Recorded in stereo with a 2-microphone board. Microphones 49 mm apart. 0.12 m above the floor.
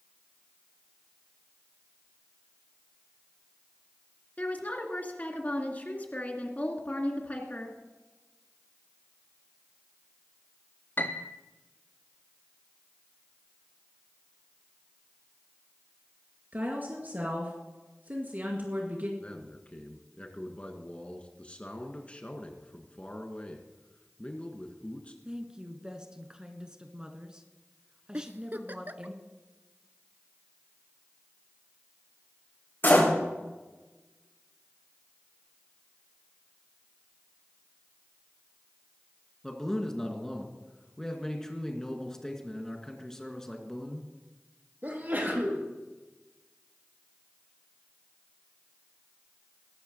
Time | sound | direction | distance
4.4 | a woman speaking | 35° left (ahead or behind) | 1.9 m
11.0 | a piano | 40° left (ahead or behind) | 0.8 m
16.5 | a woman speaking | 35° right (ahead or behind) | 2 m
19.2 | a man speaking | 25° left (ahead or behind) | 1.5 m
25.2 | a woman speaking | 15° right (ahead or behind) | 1.1 m
28.1 | a giggle | 40° right (ahead or behind) | 0.6 m
32.8 | a door slam | 45° left (ahead or behind) | 5.5 m
39.4 | a man speaking | 10° left (ahead or behind) | 1.6 m
44.8 | a sneeze | 40° right (ahead or behind) | 3 m